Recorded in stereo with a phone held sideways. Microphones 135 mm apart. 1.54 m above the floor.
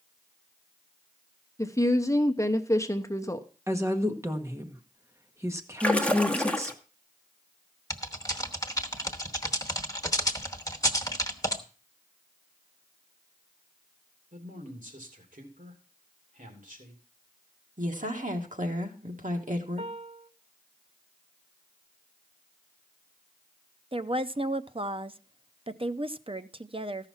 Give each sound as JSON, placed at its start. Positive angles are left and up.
{"t": 1.6, "sound": "a woman speaking", "side_deg": 20, "distance_m": 0.8}
{"t": 3.7, "sound": "a woman speaking", "side_deg": -20, "distance_m": 1.2}
{"t": 5.8, "sound": "a splash", "side_deg": 10, "distance_m": 1.1}
{"t": 7.9, "sound": "typing on a keyboard", "side_deg": 25, "distance_m": 0.9}
{"t": 14.3, "sound": "a man speaking", "side_deg": -75, "distance_m": 3.0}
{"t": 17.8, "sound": "a woman speaking", "side_deg": -70, "distance_m": 1.8}
{"t": 19.8, "sound": "a piano", "side_deg": -50, "distance_m": 0.7}
{"t": 23.9, "sound": "a woman speaking", "side_deg": -40, "distance_m": 0.5}